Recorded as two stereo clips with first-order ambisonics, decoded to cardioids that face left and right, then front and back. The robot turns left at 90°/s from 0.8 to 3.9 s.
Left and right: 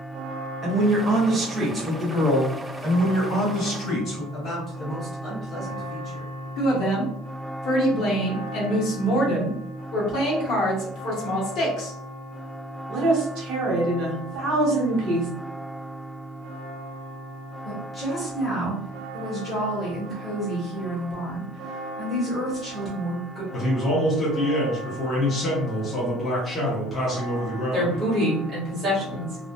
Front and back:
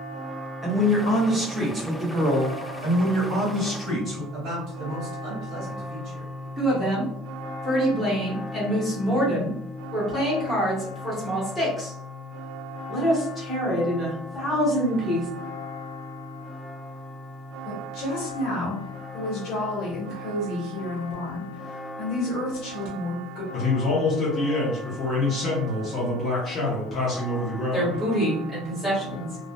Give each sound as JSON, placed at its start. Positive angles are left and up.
{"t": 0.6, "sound": "a man speaking", "azimuth_deg": -70, "distance_m": 0.6}
{"t": 2.8, "sound": "a man speaking", "azimuth_deg": 155, "distance_m": 1.6}
{"t": 4.3, "sound": "a man speaking", "azimuth_deg": 145, "distance_m": 0.8}
{"t": 6.6, "sound": "a woman speaking", "azimuth_deg": 70, "distance_m": 1.0}
{"t": 12.9, "sound": "a woman speaking", "azimuth_deg": -80, "distance_m": 1.1}
{"t": 17.6, "sound": "a woman speaking", "azimuth_deg": 20, "distance_m": 1.2}
{"t": 23.5, "sound": "a man speaking", "azimuth_deg": 35, "distance_m": 0.7}
{"t": 27.7, "sound": "a woman speaking", "azimuth_deg": -70, "distance_m": 1.5}